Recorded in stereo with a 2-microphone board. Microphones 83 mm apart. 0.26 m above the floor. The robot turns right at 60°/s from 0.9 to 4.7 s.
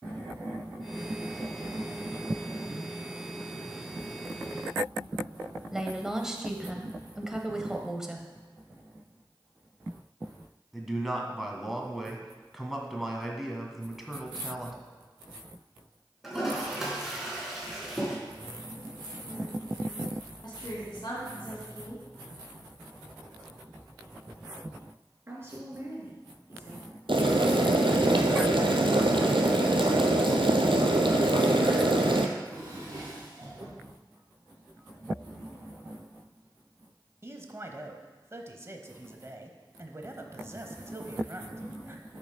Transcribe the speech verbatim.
Lay in a large stew pan and cover with hot water. They do not, by a long way, come up to my idea of the maternal talent. Perhaps you will marry me. He is quite old, thirty-six if he's a day, and would ever possess Sylvia Grant.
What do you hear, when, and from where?
5.7 s a woman speaking: 5° right (ahead or behind), 1.0 m
10.7 s a man speaking: centre (ahead or behind), 1.7 m
16.2 s a toilet flushing: 5° right (ahead or behind), 3 m
20.4 s a woman speaking: 50° left (ahead or behind), 2.5 m
25.3 s a woman speaking: 30° right (ahead or behind), 3 m
27.1 s boiling: 85° right, 1.2 m
32.4 s a drawer: 45° right (ahead or behind), 4 m
37.2 s a man speaking: 30° right (ahead or behind), 1.0 m